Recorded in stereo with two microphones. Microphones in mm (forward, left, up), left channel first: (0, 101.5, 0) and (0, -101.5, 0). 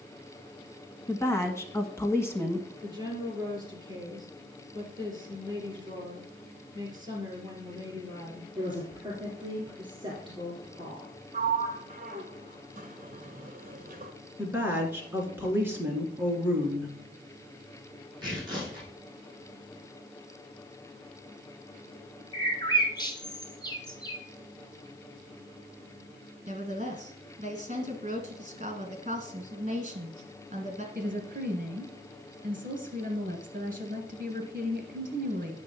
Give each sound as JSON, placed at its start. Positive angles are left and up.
{"t": 1.1, "sound": "a woman speaking", "side_deg": 15, "distance_m": 1.1}
{"t": 2.8, "sound": "a woman speaking", "side_deg": -20, "distance_m": 3.5}
{"t": 8.6, "sound": "a woman speaking", "side_deg": -25, "distance_m": 2.0}
{"t": 11.3, "sound": "a sliding door", "side_deg": -45, "distance_m": 0.8}
{"t": 14.4, "sound": "a woman speaking", "side_deg": -10, "distance_m": 1.9}
{"t": 18.2, "sound": "tearing paper", "side_deg": -20, "distance_m": 5.0}
{"t": 22.3, "sound": "a bird", "side_deg": 20, "distance_m": 1.2}
{"t": 26.5, "sound": "a woman speaking", "side_deg": -40, "distance_m": 1.9}
{"t": 30.9, "sound": "a woman speaking", "side_deg": -45, "distance_m": 1.9}